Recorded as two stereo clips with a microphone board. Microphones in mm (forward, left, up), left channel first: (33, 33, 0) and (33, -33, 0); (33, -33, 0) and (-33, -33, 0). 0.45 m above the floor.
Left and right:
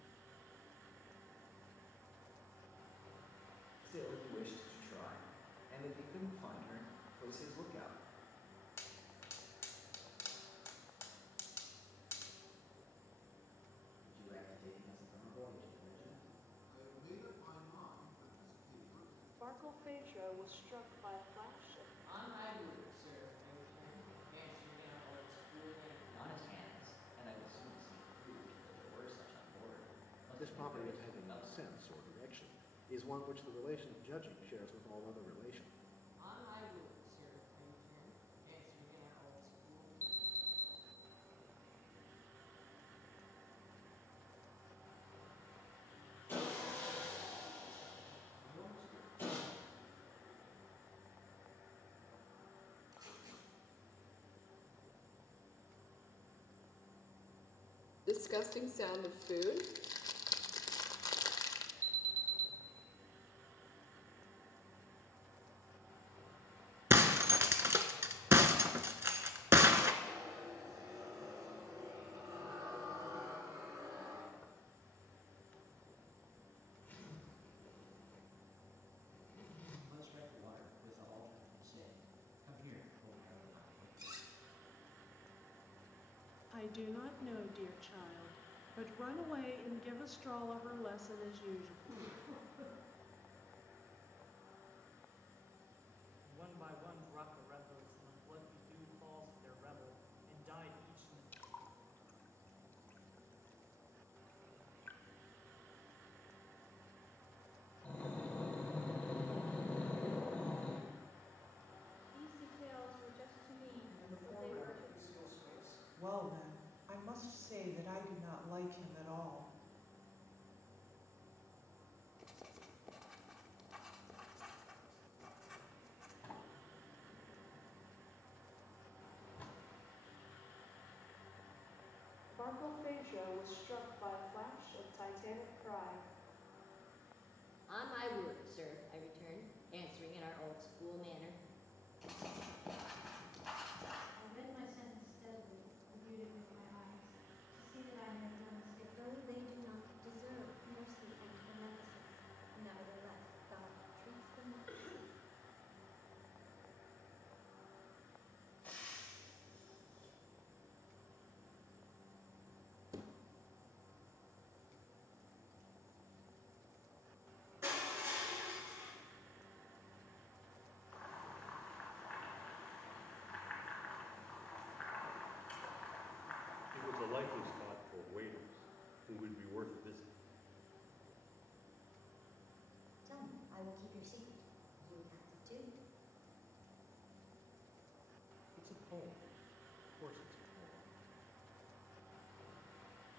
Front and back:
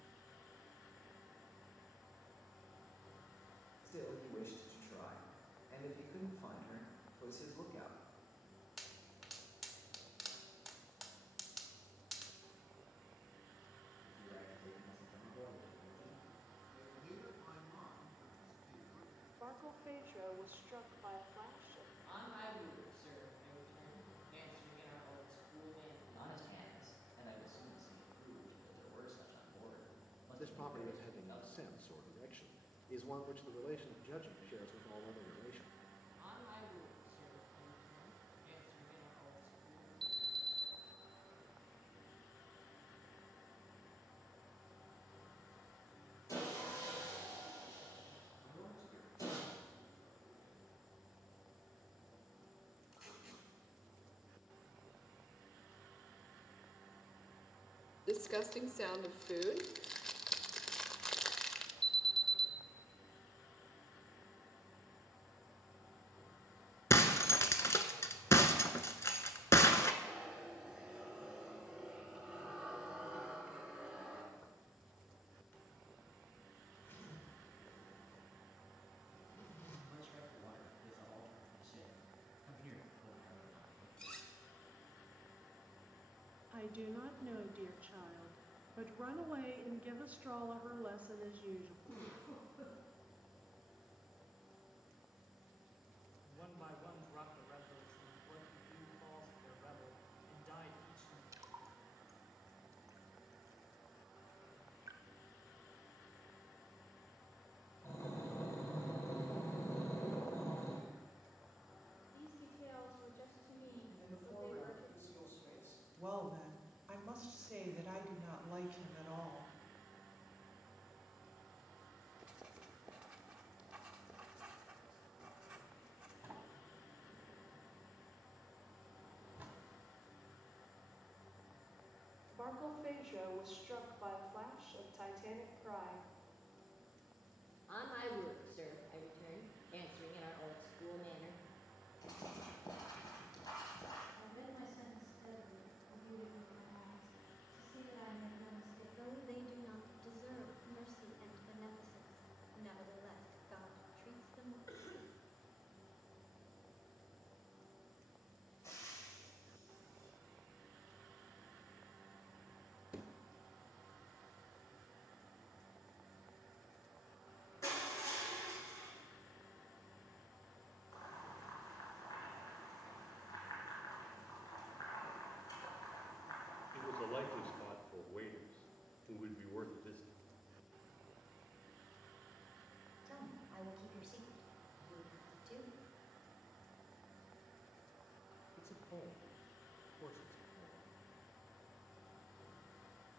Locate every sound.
3.9 s a man speaking: 35° left, 2.0 m
8.8 s a pop: 90° left, 1.2 m
14.1 s a man speaking: 30° left, 4.5 m
16.7 s a man speaking: 95° left, 4 m
19.3 s a woman speaking: 130° right, 1.0 m
22.1 s a woman speaking: 75° right, 2.5 m
26.1 s a man speaking: 25° left, 3 m
30.4 s a man speaking: 45° left, 1.0 m
36.2 s a woman speaking: 110° right, 2.5 m
40.0 s an alarm: 85° right, 1.1 m
46.3 s sawing: 35° left, 5.5 m
48.4 s a man speaking: 20° left, 5 m
52.9 s tape being pulled: 95° right, 4.5 m
58.1 s crumpling: 80° left, 0.5 m
61.8 s an alarm: 80° right, 0.6 m
66.9 s breaking glass: 45° right, 0.8 m
70.0 s a zipper: 105° right, 4 m
74.3 s a zipper: 40° left, 1.3 m
79.9 s a man speaking: 95° right, 3.5 m
84.0 s cutlery clinking: 75° right, 1.1 m
86.5 s a woman speaking: straight behind, 0.8 m
91.8 s a giggle: 60° right, 4 m
96.2 s a man speaking: 60° right, 1.5 m
101.3 s a splash: 145° left, 0.8 m
107.8 s breathing: 30° left, 1.7 m
112.1 s a woman speaking: 25° left, 1.2 m
113.9 s a woman speaking: 50° left, 3 m
116.0 s a woman speaking: 110° right, 1.8 m
122.2 s writing: 150° right, 1.1 m
126.2 s a sliding door: 130° left, 1.6 m
132.3 s a woman speaking: 100° left, 1.7 m
137.7 s a woman speaking: 25° left, 1.1 m
142.0 s writing: 5° right, 3 m
144.2 s a woman speaking: 25° right, 5 m
148.9 s a woman speaking: 80° right, 2 m
154.7 s a cough: 30° left, 1.9 m
158.6 s frying: 30° left, 2.5 m
162.9 s a thud: 105° right, 1.5 m
167.6 s crushing: 40° right, 5 m
170.9 s boiling: 20° left, 3.5 m
176.7 s a man speaking: 60° right, 1.4 m
183.1 s a woman speaking: 100° right, 2.5 m
188.6 s a man speaking: 40° right, 1.3 m